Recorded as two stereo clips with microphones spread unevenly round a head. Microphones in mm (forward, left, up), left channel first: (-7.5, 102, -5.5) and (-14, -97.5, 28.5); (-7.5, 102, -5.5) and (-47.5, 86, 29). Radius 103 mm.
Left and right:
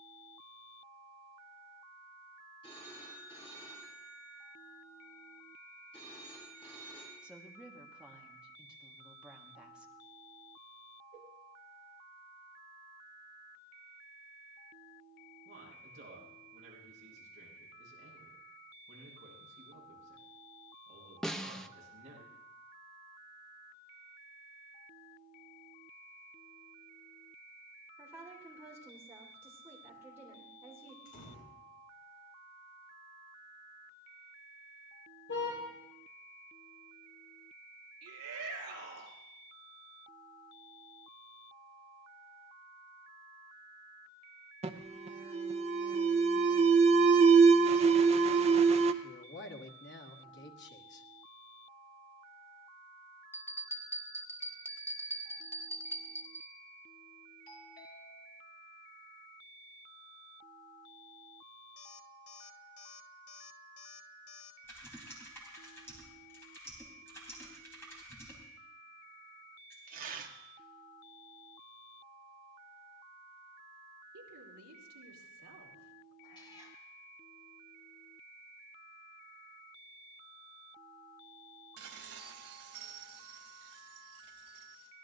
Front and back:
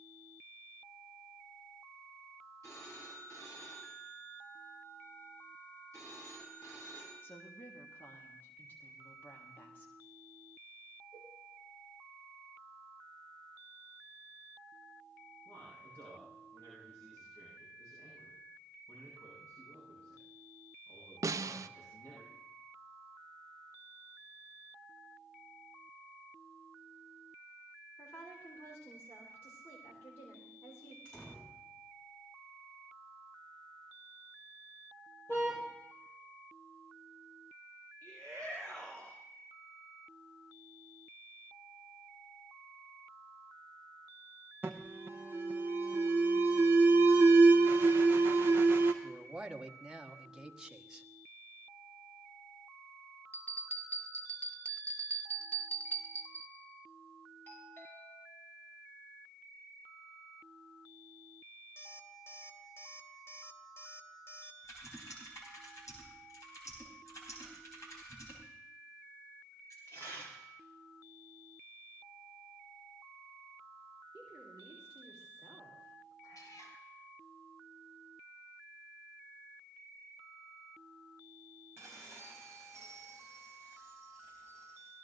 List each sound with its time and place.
2.6 s a phone ringing: 20° left, 5 m
7.2 s a woman speaking: 5° right, 1.5 m
11.1 s a cowbell: 35° right, 2.5 m
15.4 s a man speaking: 35° right, 9.5 m
21.2 s a snare drum: 170° left, 0.6 m
28.0 s a woman speaking: 10° right, 4 m
31.1 s a door slam: 85° left, 6 m
35.3 s a car horn: 50° left, 10 m
38.0 s a shout: 90° right, 4.5 m
44.6 s an alarm: 60° right, 0.8 m
49.0 s a man speaking: 115° left, 1.5 m
53.3 s a bell: 15° left, 0.9 m
57.5 s a doorbell: 45° left, 5 m
61.8 s an alarm clock: 65° left, 1.3 m
64.6 s typing on a keyboard: 5° left, 4 m
69.9 s tearing paper: 40° right, 1.3 m
74.1 s a woman speaking: 70° right, 2.5 m
76.2 s a cat meowing: 15° left, 2 m
81.8 s dishes clattering: 90° right, 3 m